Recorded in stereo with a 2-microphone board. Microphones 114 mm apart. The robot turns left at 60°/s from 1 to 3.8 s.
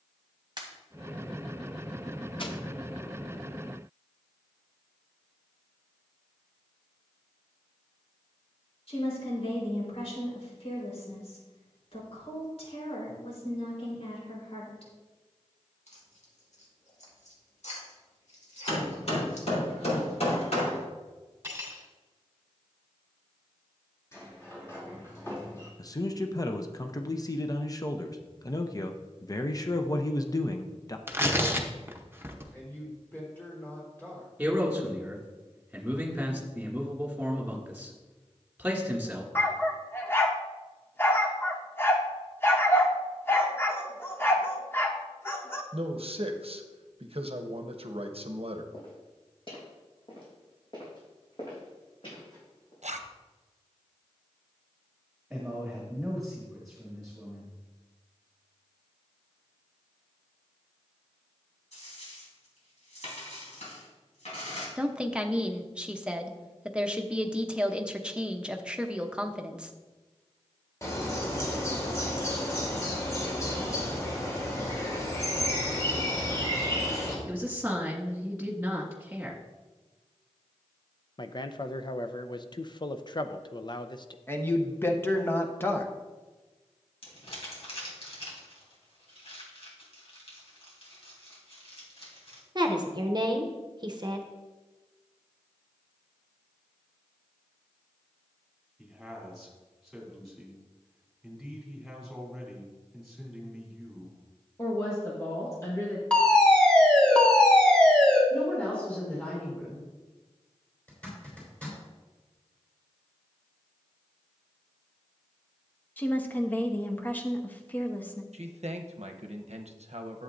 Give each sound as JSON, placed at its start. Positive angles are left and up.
{"t": 0.6, "sound": "a pop", "side_deg": -40, "distance_m": 1.9}
{"t": 2.4, "sound": "crushing", "side_deg": 50, "distance_m": 0.8}
{"t": 8.9, "sound": "a woman speaking", "side_deg": 60, "distance_m": 4.0}
{"t": 15.9, "sound": "tearing paper", "side_deg": 80, "distance_m": 2.0}
{"t": 18.7, "sound": "hammering", "side_deg": 65, "distance_m": 3.5}
{"t": 21.4, "sound": "cutlery clinking", "side_deg": -20, "distance_m": 2.5}
{"t": 24.1, "sound": "a sliding door", "side_deg": 25, "distance_m": 2.5}
{"t": 25.8, "sound": "a man speaking", "side_deg": 30, "distance_m": 0.6}
{"t": 31.1, "sound": "tearing paper", "side_deg": -20, "distance_m": 0.8}
{"t": 32.5, "sound": "a man speaking", "side_deg": 20, "distance_m": 3.5}
{"t": 34.4, "sound": "a man speaking", "side_deg": -15, "distance_m": 2.0}
{"t": 39.4, "sound": "a dog barking", "side_deg": 20, "distance_m": 0.8}
{"t": 45.7, "sound": "a man speaking", "side_deg": -55, "distance_m": 0.8}
{"t": 48.7, "sound": "footsteps", "side_deg": 50, "distance_m": 3.0}
{"t": 52.8, "sound": "a zipper", "side_deg": -80, "distance_m": 0.7}
{"t": 55.3, "sound": "a man speaking", "side_deg": 0, "distance_m": 2.0}
{"t": 61.7, "sound": "a dropped coin", "side_deg": 70, "distance_m": 3.5}
{"t": 64.8, "sound": "a woman speaking", "side_deg": -10, "distance_m": 0.8}
{"t": 70.8, "sound": "a bird", "side_deg": 25, "distance_m": 1.9}
{"t": 77.3, "sound": "a woman speaking", "side_deg": -15, "distance_m": 1.8}
{"t": 81.2, "sound": "a man speaking", "side_deg": 40, "distance_m": 0.5}
{"t": 84.3, "sound": "a man speaking", "side_deg": 20, "distance_m": 0.9}
{"t": 87.0, "sound": "crumpling", "side_deg": 60, "distance_m": 3.0}
{"t": 92.5, "sound": "a woman speaking", "side_deg": -40, "distance_m": 0.8}
{"t": 98.8, "sound": "a man speaking", "side_deg": 0, "distance_m": 3.0}
{"t": 104.6, "sound": "a woman speaking", "side_deg": 25, "distance_m": 1.6}
{"t": 106.1, "sound": "a fire alarm", "side_deg": 10, "distance_m": 2.5}
{"t": 108.3, "sound": "a woman speaking", "side_deg": 10, "distance_m": 3.0}
{"t": 110.9, "sound": "a zipper", "side_deg": 10, "distance_m": 3.5}
{"t": 116.0, "sound": "a woman speaking", "side_deg": 15, "distance_m": 0.9}
{"t": 118.3, "sound": "a man speaking", "side_deg": -70, "distance_m": 0.8}